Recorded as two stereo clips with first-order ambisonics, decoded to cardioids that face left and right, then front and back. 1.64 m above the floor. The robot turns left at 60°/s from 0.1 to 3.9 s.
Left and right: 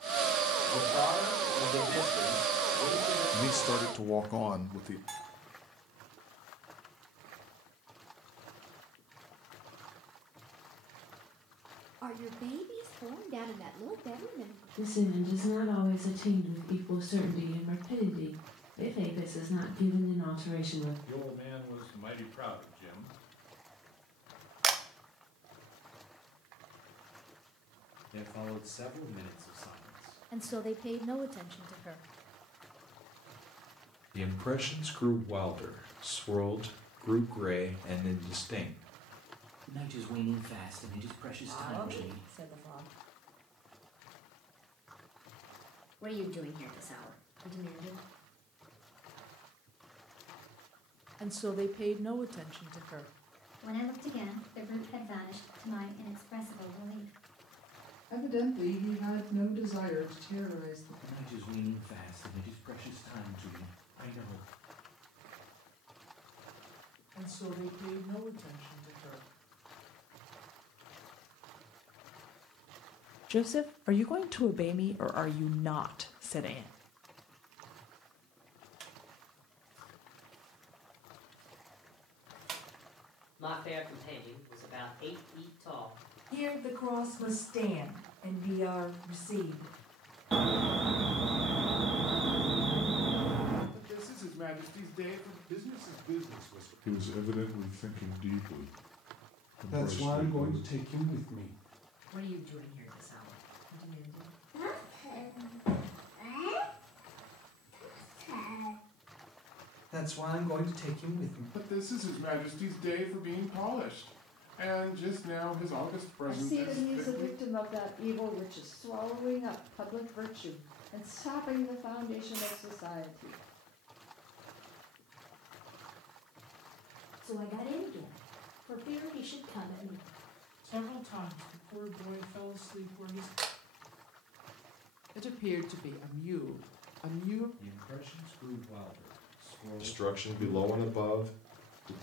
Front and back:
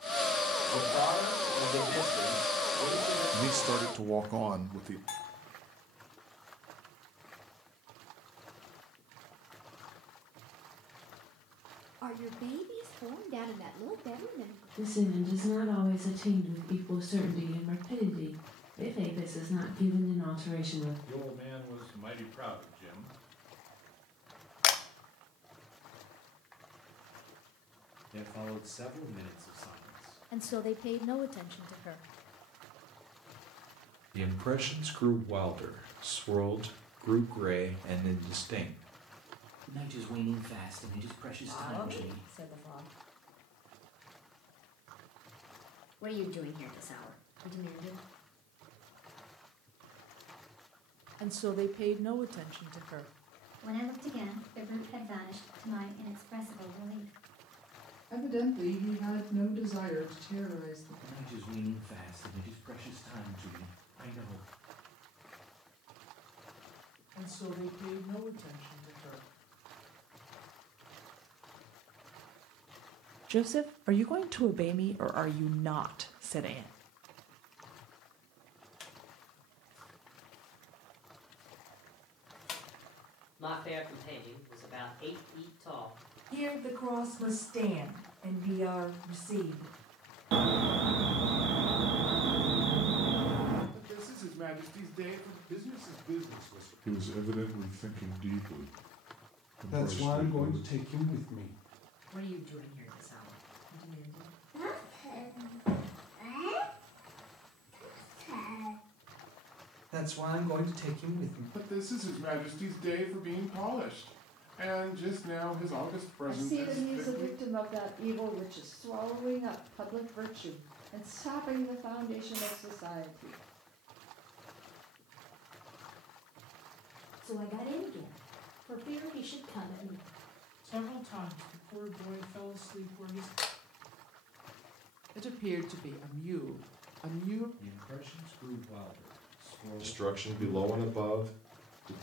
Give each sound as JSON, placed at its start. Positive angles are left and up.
{"t": 0.7, "sound": "a man speaking", "azimuth_deg": -5, "distance_m": 2.5}
{"t": 3.3, "sound": "a man speaking", "azimuth_deg": 170, "distance_m": 0.5}
{"t": 5.1, "sound": "a bell", "azimuth_deg": -10, "distance_m": 0.9}
{"t": 12.0, "sound": "a woman speaking", "azimuth_deg": -155, "distance_m": 0.8}
{"t": 14.8, "sound": "a woman speaking", "azimuth_deg": 85, "distance_m": 2.0}
{"t": 21.1, "sound": "a man speaking", "azimuth_deg": 85, "distance_m": 2.5}
{"t": 24.6, "sound": "a camera shutter", "azimuth_deg": -15, "distance_m": 0.6}
{"t": 28.1, "sound": "a man speaking", "azimuth_deg": 95, "distance_m": 2.0}
{"t": 30.3, "sound": "a woman speaking", "azimuth_deg": 0, "distance_m": 0.6}
{"t": 34.1, "sound": "a man speaking", "azimuth_deg": 165, "distance_m": 1.3}
{"t": 39.7, "sound": "a man speaking", "azimuth_deg": -130, "distance_m": 1.4}
{"t": 41.5, "sound": "a woman speaking", "azimuth_deg": -55, "distance_m": 1.6}
{"t": 46.0, "sound": "a woman speaking", "azimuth_deg": 15, "distance_m": 1.7}
{"t": 51.2, "sound": "a woman speaking", "azimuth_deg": -170, "distance_m": 0.6}
{"t": 53.6, "sound": "a woman speaking", "azimuth_deg": 125, "distance_m": 3.5}
{"t": 58.1, "sound": "a woman speaking", "azimuth_deg": 105, "distance_m": 4.0}
{"t": 61.0, "sound": "a man speaking", "azimuth_deg": 100, "distance_m": 1.1}
{"t": 67.2, "sound": "a woman speaking", "azimuth_deg": 55, "distance_m": 3.0}
{"t": 73.3, "sound": "a woman speaking", "azimuth_deg": 140, "distance_m": 0.5}
{"t": 78.8, "sound": "a squeak", "azimuth_deg": -50, "distance_m": 0.8}
{"t": 83.4, "sound": "a man speaking", "azimuth_deg": 75, "distance_m": 3.0}
{"t": 86.3, "sound": "a woman speaking", "azimuth_deg": 115, "distance_m": 3.0}
{"t": 90.3, "sound": "an alarm", "azimuth_deg": -165, "distance_m": 1.3}
{"t": 93.7, "sound": "a man speaking", "azimuth_deg": 140, "distance_m": 1.4}
{"t": 95.5, "sound": "a man speaking", "azimuth_deg": -115, "distance_m": 1.4}
{"t": 96.8, "sound": "a man speaking", "azimuth_deg": 115, "distance_m": 0.8}
{"t": 99.7, "sound": "a man speaking", "azimuth_deg": 35, "distance_m": 1.4}
{"t": 102.1, "sound": "a woman speaking", "azimuth_deg": 100, "distance_m": 5.5}
{"t": 104.5, "sound": "a child speaking", "azimuth_deg": 100, "distance_m": 3.5}
{"t": 109.9, "sound": "a man speaking", "azimuth_deg": 160, "distance_m": 2.0}
{"t": 111.5, "sound": "a man speaking", "azimuth_deg": 90, "distance_m": 5.0}
{"t": 116.3, "sound": "a woman speaking", "azimuth_deg": 130, "distance_m": 1.2}
{"t": 122.3, "sound": "a dropped coin", "azimuth_deg": -145, "distance_m": 3.0}
{"t": 127.2, "sound": "a woman speaking", "azimuth_deg": 75, "distance_m": 2.0}
{"t": 130.6, "sound": "a woman speaking", "azimuth_deg": 70, "distance_m": 4.5}
{"t": 133.4, "sound": "a camera shutter", "azimuth_deg": -35, "distance_m": 0.8}
{"t": 135.2, "sound": "a woman speaking", "azimuth_deg": 110, "distance_m": 1.2}
{"t": 137.6, "sound": "a man speaking", "azimuth_deg": 100, "distance_m": 3.0}
{"t": 139.8, "sound": "a man speaking", "azimuth_deg": 105, "distance_m": 1.5}